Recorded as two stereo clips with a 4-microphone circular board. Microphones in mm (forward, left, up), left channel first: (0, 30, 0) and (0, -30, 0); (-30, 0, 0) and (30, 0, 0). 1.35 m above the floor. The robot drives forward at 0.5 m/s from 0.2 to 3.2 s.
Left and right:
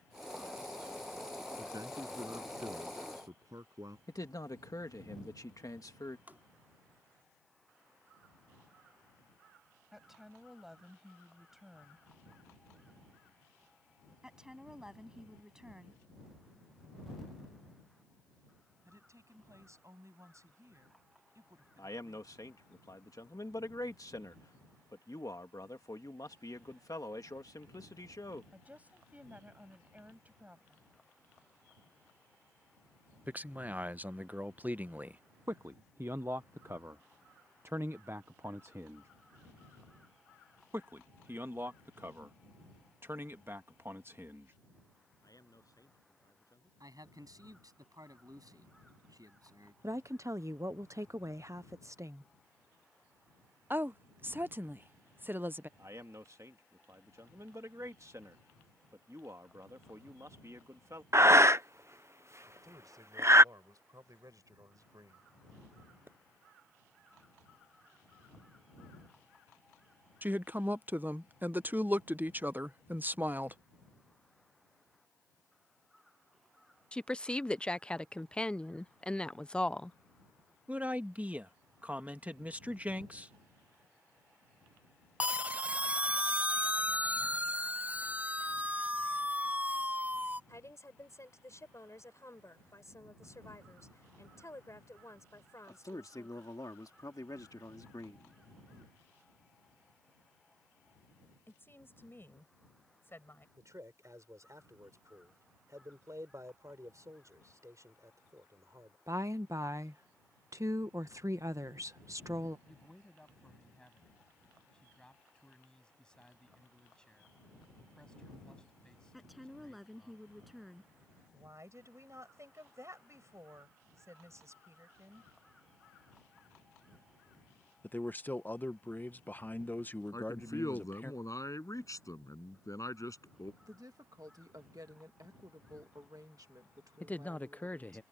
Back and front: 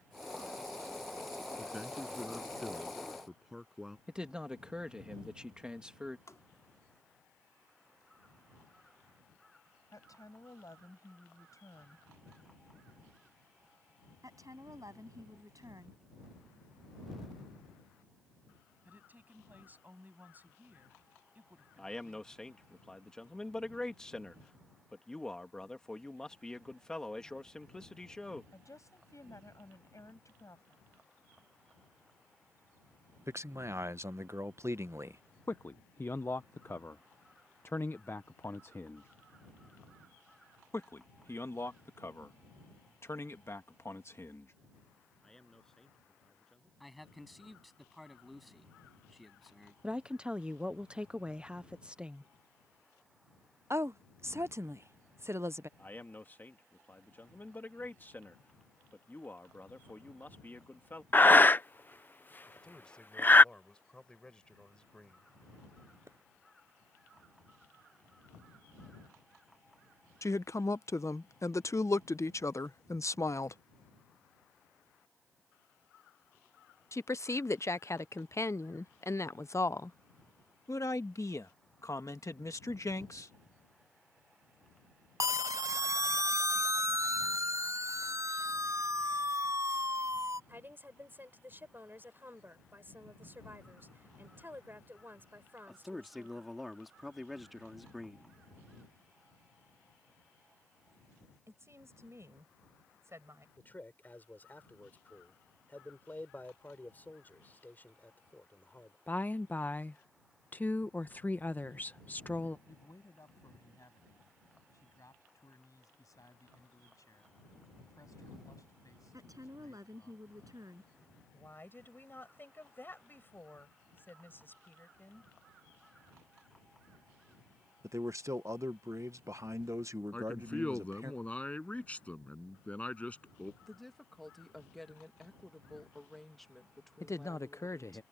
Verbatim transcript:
The tankers were not filled, so Park wound. It did not occur to him that she transferred. At ten or eleven, he would return. At ten or eleven, he would return. Had it taken place only once a year, it would have been. I am no saint, replied the gentleman, but a great sinner. But you are, brother, for you must be a good fellow, as your simplicity shows. I just sent Fiametta on an errand to Bravo. Fixing my eyes on the girl pleadingly. Quickly, he unlocked the cover, turning it back upon its hinge. Quickly, he unlocked the cover, turning it back upon its hinge. I am no saint, I have conceived the part of Lucy, she observed. But I can tell you what will take away half its sting. Oh, certainly, said Elizabeth. I am no saint, replied the gentleman, but a great sinner. But you are, brother, for you must be a good fellow. The third signal of alarm was promptly registered on his screen. She had come up to them, and the two looked at each other and smiled. She perceived that Jack had a companion, and that was all. Good idea, commented Mister Jenks. Tidings had been sent to the shipowners at Hamburg by some of the survivors, and telegraphed at once by Franz. A third signal of alarm was promptly registered on his brain. It seems to me, said Mike. The trick, as was afterwards proved, had been played by a party of soldiers stationed at the fort in the harbor. By and by, two or three others stroll. It waited up from the inhabitants. She dropped to her knees beside the invalid chair, pressing her flushed face. At ten or eleven, he would return. Why did we not think of that before? Said Missus Peterkin. But there were still other braves behind those who regarded me as a parent. I can feel them when I reach them, and then I just... Oh. The difficulty of getting an equitable arrangement between... It did not occur to him.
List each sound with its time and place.
1.6 s a man speaking: 80° right
4.1 s a man speaking: 75° left
6.3 s tapping: 150° right
9.9 s a woman speaking: 175° right
14.2 s a woman speaking: 10° right
18.9 s a woman speaking: 55° right
21.8 s a man speaking: 105° left
28.5 s a woman speaking: 155° right
33.3 s a man speaking: 30° right
35.5 s a man speaking: 135° right
40.7 s a man speaking: 140° right
45.2 s a man speaking: 100° left
46.8 s a man speaking: 90° right
49.8 s a woman speaking: 70° right
53.7 s a woman speaking: 35° right
55.8 s a man speaking: 125° right
61.1 s breathing: 125° right
62.4 s a man speaking: 105° right
66.1 s a splash: 40° right
70.2 s a woman speaking: 150° right
76.9 s a woman speaking: 160° left
80.7 s a man speaking: 155° right
85.2 s a siren: 20° right; by 90.4 s 25° right
90.5 s a woman speaking: 55° left
95.7 s a man speaking: 90° left
101.5 s a woman speaking: 40° left
103.6 s a man speaking: 120° right
109.1 s a woman speaking: 120° right
112.7 s a man speaking: 165° left
119.1 s a woman speaking: straight ahead
121.3 s a woman speaking: 125° right
127.8 s a man speaking: 30° left
130.1 s a man speaking: 115° left
133.6 s a woman speaking: 95° right
137.0 s a man speaking: 150° left